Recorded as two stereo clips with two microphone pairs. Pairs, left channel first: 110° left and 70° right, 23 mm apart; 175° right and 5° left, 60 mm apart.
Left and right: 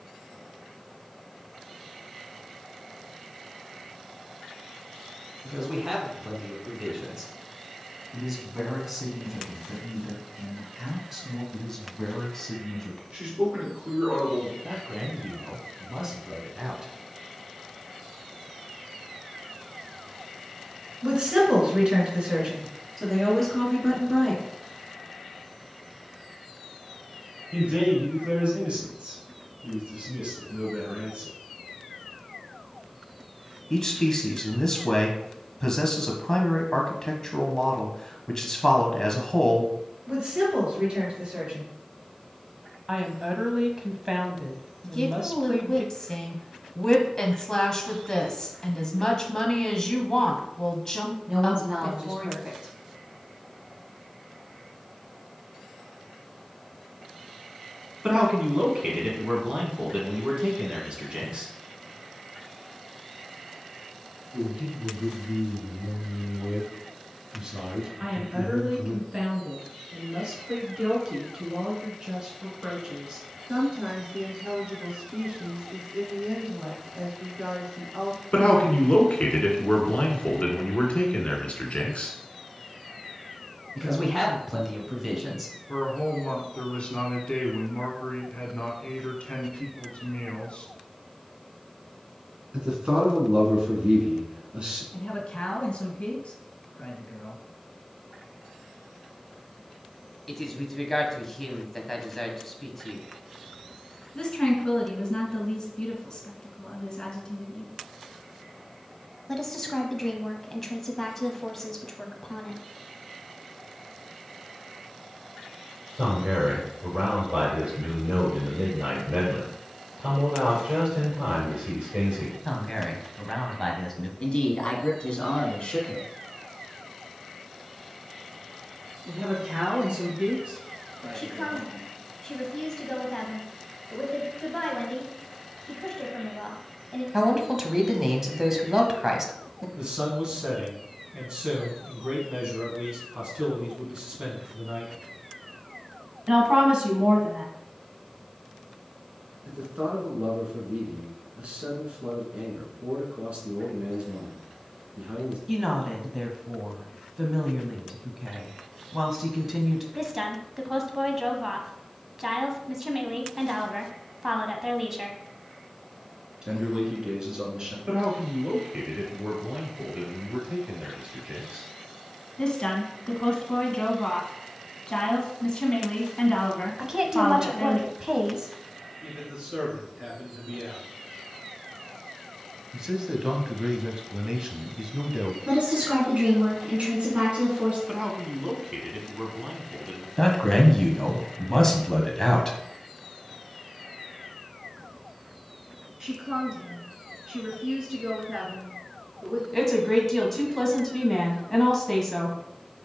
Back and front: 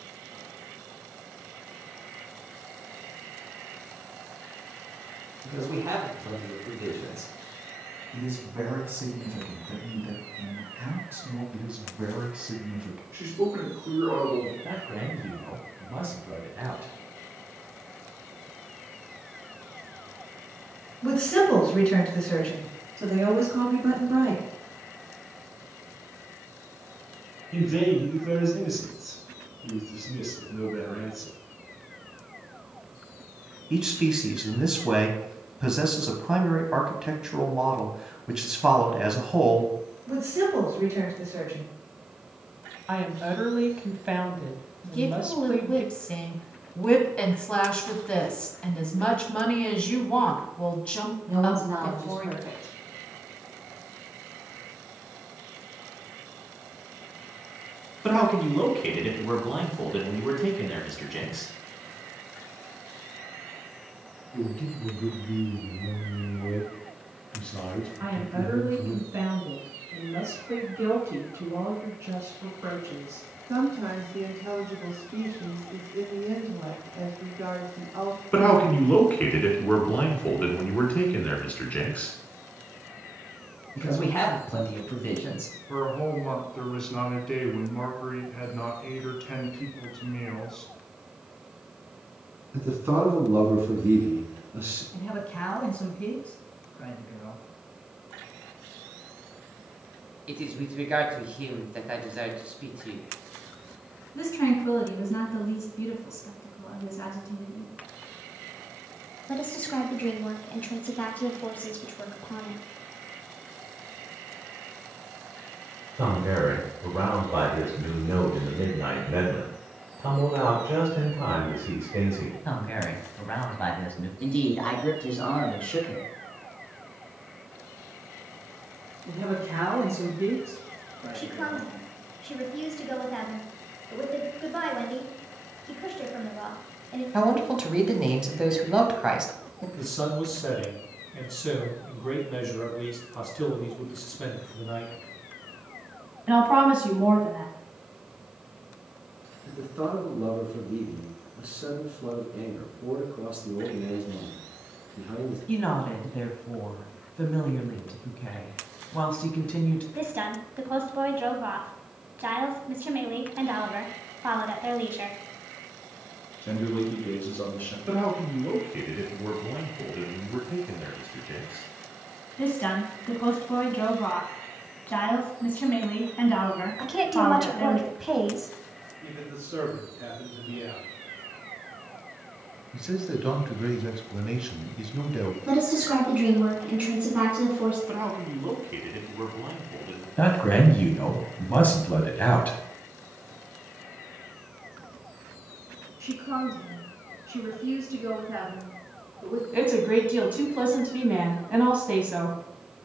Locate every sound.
5.4 s a man speaking: 5° right, 2.5 m
8.1 s a man speaking: 5° left, 1.8 m
11.5 s a man speaking: 55° left, 1.0 m
13.1 s a man speaking: 35° right, 4 m
14.6 s a man speaking: 15° right, 1.8 m
21.0 s a woman speaking: 105° right, 3 m
23.0 s a woman speaking: 25° left, 2.5 m
27.5 s a man speaking: 85° right, 3 m
33.7 s a man speaking: 75° left, 1.1 m
40.1 s a woman speaking: 25° right, 4 m
42.9 s a woman speaking: 40° right, 1.0 m
44.8 s a woman speaking: 145° left, 1.2 m
51.3 s a woman speaking: 20° right, 3 m
58.0 s a man speaking: 85° right, 2 m
64.3 s a man speaking: 115° right, 1.7 m
68.0 s a woman speaking: 20° right, 3 m
73.5 s a woman speaking: 15° right, 2.5 m
78.3 s a man speaking: 125° left, 1.8 m
83.8 s a man speaking: 150° right, 2.5 m
85.7 s a man speaking: 105° left, 1.7 m
92.5 s a man speaking: 40° right, 2.5 m
94.9 s a man speaking: 120° left, 2 m
100.3 s a man speaking: 40° left, 1.2 m
104.2 s a woman speaking: 165° left, 2 m
109.3 s a woman speaking: straight behind, 1.0 m
116.0 s a man speaking: 35° right, 4 m
122.5 s a man speaking: 170° right, 1.4 m
124.2 s a man speaking: 125° left, 1.6 m
129.1 s a man speaking: 30° right, 3 m
131.1 s a woman speaking: 105° left, 1.6 m
137.1 s a man speaking: 50° right, 1.1 m
139.8 s a man speaking: 95° right, 2.5 m
146.3 s a woman speaking: 55° right, 1.8 m
149.5 s a man speaking: 60° right, 2 m
155.5 s a woman speaking: 130° right, 1.1 m
159.9 s a woman speaking: 10° right, 1.1 m
166.4 s a man speaking: 125° right, 2 m
167.9 s a man speaking: 55° right, 3 m
172.4 s a woman speaking: 140° left, 1.6 m
176.8 s a woman speaking: 80° right, 1.1 m
179.0 s a man speaking: 35° right, 3.5 m
182.7 s a man speaking: 60° right, 1.0 m
185.5 s a woman speaking: 60° right, 2 m
187.9 s a man speaking: 15° right, 1.3 m
190.2 s a man speaking: 175° left, 1.3 m
196.0 s a woman speaking: 15° right, 2.5 m
199.5 s a woman speaking: 35° left, 1.7 m